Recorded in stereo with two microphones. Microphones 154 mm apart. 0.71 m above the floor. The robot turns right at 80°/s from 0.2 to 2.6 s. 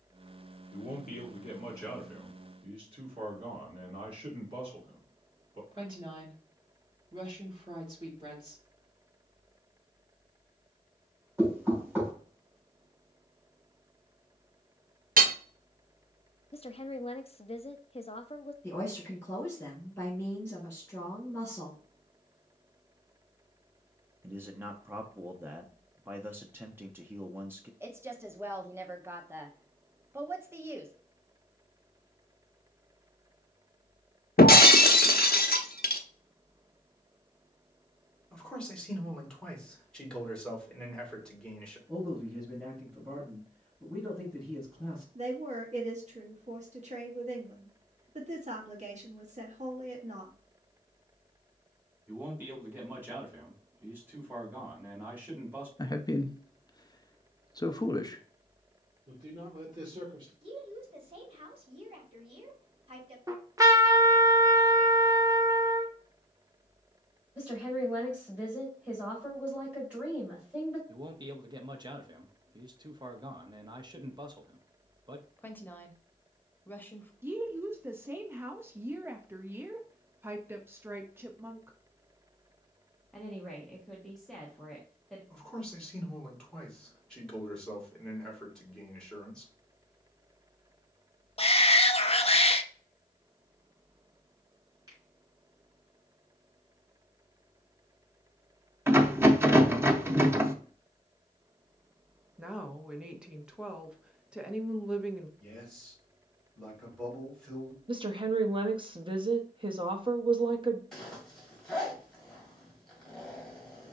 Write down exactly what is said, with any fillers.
We won't be able to get much out of him. He's too far gone, and I shouldn't bustle him. But twenty-nine. Russian fried sweetbreads. Mister Henry Lennox's visit, his offer was... The oyster can close them by means of a strong muscle. And is it not probable that, by thus attempting to heal one's skin... It's just as well he never got the... But what's the use? Of course I've seen a woman twice, she told herself in an effort to gain assurance. Ogilvy has been acting for Barton, but we don't think that he is classed. They were, it is true, forced to trade with England, but this obligation was set wholly at naught. You won't be able to get much out of him. He's too far gone, and I shouldn't bust... I have been so foolish. But do not let this circumstance... Do you use the same house year after year? Piped up... Mister Henry Lennox's visit, his offer was like a dream, a thing but... You won't be able to get much out of him. He's too far gone, and I shouldn't bustle him. But... twenty-nine. Russian... Do you use the same house year after year? Piped up striped chipmunk. At any rate, it could be said for it that... Of course I've seen a woman twice, she told herself in an effort to gain assurance. Now, in eighteen twelve, to anyone living in... Yes, like a bubble filled... Mister Henry Lennox's visit, his offer was like a...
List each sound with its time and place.
0.7 s a man speaking: 70° left, 2.5 m; by 5.6 s 140° right, 2.5 m
5.7 s a woman speaking: 30° right (ahead or behind), 3.5 m
11.4 s knocking: 10° right (ahead or behind), 3.5 m
15.2 s hammering: 65° right (ahead or behind), 0.6 m
16.5 s a woman speaking: 40° left (ahead or behind), 0.5 m
18.6 s a woman speaking: 10° left (ahead or behind), 3 m
24.2 s a man speaking: 15° right (ahead or behind), 0.6 m
27.8 s a woman speaking: 15° right (ahead or behind), 0.8 m
34.4 s breaking glass: 85° left, 0.7 m
38.3 s a man speaking: 5° left (ahead or behind), 1.8 m
41.9 s a man speaking: 5° left (ahead or behind), 3.5 m
45.1 s a woman speaking: 50° right (ahead or behind), 1.5 m
52.1 s a man speaking: 15° right (ahead or behind), 2.5 m
55.8 s a man speaking: 25° left (ahead or behind), 0.6 m
59.1 s a man speaking: 30° right (ahead or behind), 1.9 m
60.4 s a woman speaking: 35° right (ahead or behind), 1.8 m
63.3 s a trumpet: 20° right (ahead or behind), 0.8 m
67.3 s a woman speaking: 10° right (ahead or behind), 3.5 m
70.9 s a man speaking: 30° right (ahead or behind), 0.8 m
75.4 s a woman speaking: 10° left (ahead or behind), 0.8 m
77.2 s a woman speaking: 15° right (ahead or behind), 0.6 m
83.1 s a woman speaking: centre (ahead or behind), 1.0 m
85.3 s a man speaking: 5° left (ahead or behind), 1.7 m
91.4 s a shout: 40° left (ahead or behind), 0.5 m
94.9 s a finger snap: 25° right (ahead or behind), 3.5 m
98.9 s a rattle: 15° right (ahead or behind), 0.5 m
102.4 s a woman speaking: 5° right (ahead or behind), 0.8 m
105.4 s a man speaking: 5° left (ahead or behind), 2.5 m
107.9 s a woman speaking: 35° right (ahead or behind), 0.7 m
110.9 s a zipper: 5° left (ahead or behind), 2 m